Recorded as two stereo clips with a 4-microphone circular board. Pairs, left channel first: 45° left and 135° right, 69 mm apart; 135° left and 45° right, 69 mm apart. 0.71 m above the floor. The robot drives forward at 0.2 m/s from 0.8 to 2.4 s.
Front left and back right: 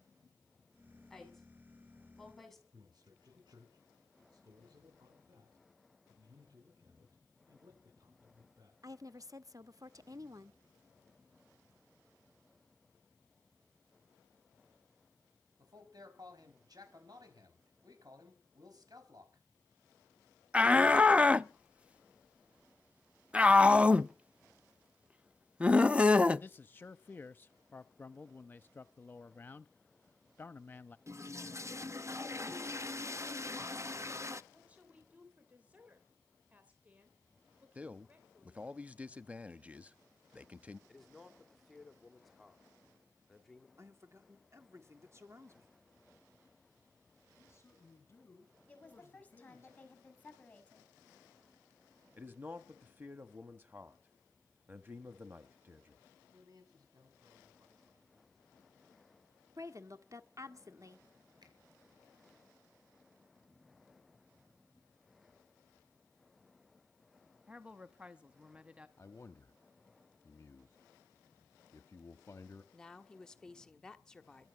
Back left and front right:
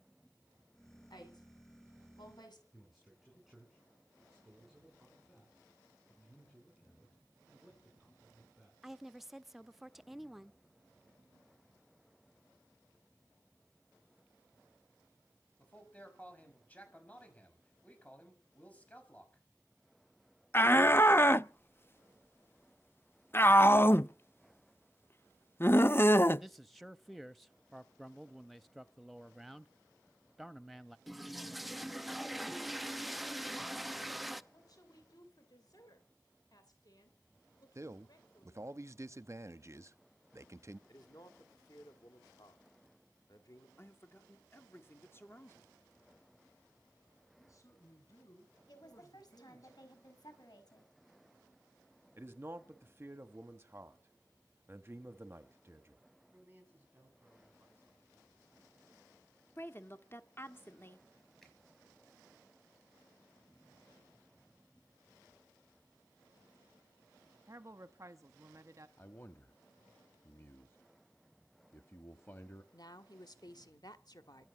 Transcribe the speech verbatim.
Eight. Home base. You want straight to the church, stories are a part of that. But then if you look at it, you look at it like that. I have never said so before to anyone. The folk there call him Jack of Nottingham. We call him Will Scoutlock. Ah! Ow! This is sure fierce, Parp grumbled when they struck the lower ground. Darn a man like... What shall we do for dessert? Asked Dan. Still, with all these disadvantages, they continue... It is naught but the fear of woman's heart. I dream I have forgotten everything that surrounds me. You certainly do. It was the first time that they had been separated. It is naught but the fear of woman's heart. And a dream of the night, Deirdre. Raven looked up absently. Terrible reprisals were meted at... I wonder, he mused, if you will find her... Now he was facing that survivor.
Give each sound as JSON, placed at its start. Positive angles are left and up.
{"t": 1.1, "sound": "a woman speaking", "azimuth_deg": 130, "distance_m": 7.0}
{"t": 2.7, "sound": "a man speaking", "azimuth_deg": -135, "distance_m": 6.0}
{"t": 8.8, "sound": "a woman speaking", "azimuth_deg": -135, "distance_m": 0.7}
{"t": 15.6, "sound": "a man speaking", "azimuth_deg": -155, "distance_m": 5.5}
{"t": 20.5, "sound": "a shout", "azimuth_deg": 160, "distance_m": 0.5}
{"t": 26.4, "sound": "a man speaking", "azimuth_deg": 45, "distance_m": 0.5}
{"t": 31.1, "sound": "a toilet flushing", "azimuth_deg": -135, "distance_m": 0.6}
{"t": 34.5, "sound": "a woman speaking", "azimuth_deg": 155, "distance_m": 2.5}
{"t": 37.8, "sound": "a man speaking", "azimuth_deg": -70, "distance_m": 0.7}
{"t": 40.9, "sound": "a man speaking", "azimuth_deg": 135, "distance_m": 1.6}
{"t": 43.8, "sound": "a man speaking", "azimuth_deg": -175, "distance_m": 1.9}
{"t": 47.4, "sound": "a man speaking", "azimuth_deg": 95, "distance_m": 7.0}
{"t": 48.7, "sound": "a woman speaking", "azimuth_deg": 110, "distance_m": 5.0}
{"t": 52.2, "sound": "a man speaking", "azimuth_deg": -90, "distance_m": 1.1}
{"t": 56.3, "sound": "a man speaking", "azimuth_deg": -105, "distance_m": 7.0}
{"t": 59.6, "sound": "a woman speaking", "azimuth_deg": -170, "distance_m": 1.5}
{"t": 61.4, "sound": "a finger snap", "azimuth_deg": -140, "distance_m": 4.5}
{"t": 67.5, "sound": "a woman speaking", "azimuth_deg": -65, "distance_m": 0.7}
{"t": 69.0, "sound": "a man speaking", "azimuth_deg": 85, "distance_m": 0.9}
{"t": 72.7, "sound": "a woman speaking", "azimuth_deg": 125, "distance_m": 1.3}